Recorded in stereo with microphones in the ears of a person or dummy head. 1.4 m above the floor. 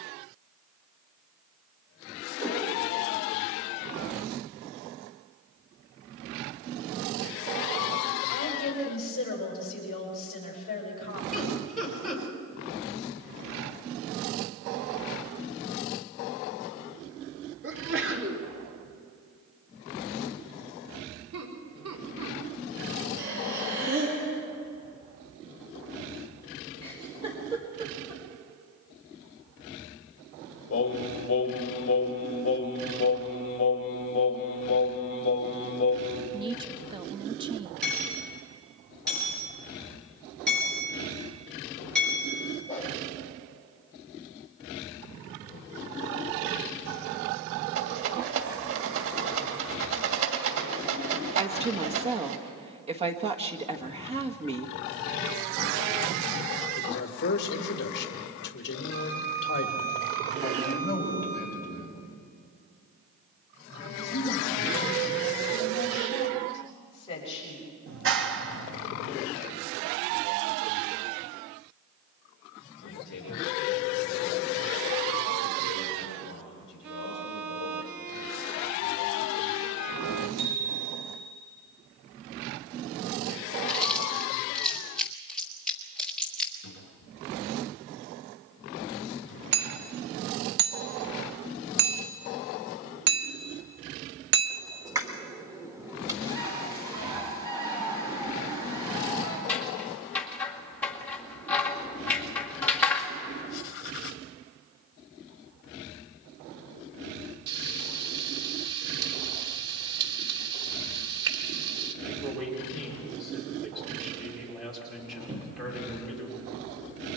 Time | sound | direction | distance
2.4 | a whoosh | 30° right (ahead or behind) | 4 m
8.3 | a woman speaking | 45° left (ahead or behind) | 6 m
11.3 | laughter | 5° left (ahead or behind) | 5.5 m
17.6 | a sneeze | 60° right (ahead or behind) | 3.5 m
21.3 | laughter | 80° right | 4.5 m
23.2 | breathing | 60° right (ahead or behind) | 9 m
26.8 | a giggle | 25° right (ahead or behind) | 4 m
30.7 | singing | 55° left (ahead or behind) | 2.5 m
36.3 | a woman speaking | 25° right (ahead or behind) | 0.6 m
37.8 | hammering | 10° left (ahead or behind) | 10 m
42.7 | a whoosh | 10° left (ahead or behind) | 9.5 m
47.8 | a rattle | 75° right (ahead or behind) | 3 m
51.4 | a woman speaking | 25° right (ahead or behind) | 1.5 m
56.8 | a man speaking | 55° left (ahead or behind) | 1.9 m
58.9 | a flute | 70° right (ahead or behind) | 6 m
60.4 | a man speaking | 20° left (ahead or behind) | 6.5 m
63.8 | a woman speaking | 35° left (ahead or behind) | 6.5 m
67.9 | a clap | 60° right (ahead or behind) | 1.2 m
72.8 | a man speaking | 65° left (ahead or behind) | 6.5 m
76.8 | a violin | 80° right | 1.4 m
80.4 | a bicycle bell | 45° right (ahead or behind) | 6 m
83.7 | chewing | 5° left (ahead or behind) | 1.4 m
86.6 | a cupboard door | 65° left (ahead or behind) | 5.5 m
89.5 | hammering | 50° right (ahead or behind) | 0.9 m
94.8 | a pop | 10° right (ahead or behind) | 1.7 m
96.2 | a bird | 20° right (ahead or behind) | 7.5 m
99.5 | scissors | 10° left (ahead or behind) | 2 m
103.5 | writing | 65° left (ahead or behind) | 1.1 m
107.5 | frying | 70° right (ahead or behind) | 2.0 m
112.0 | a man speaking | 5° left (ahead or behind) | 4.5 m
115.3 | a cupboard door | 35° right (ahead or behind) | 3 m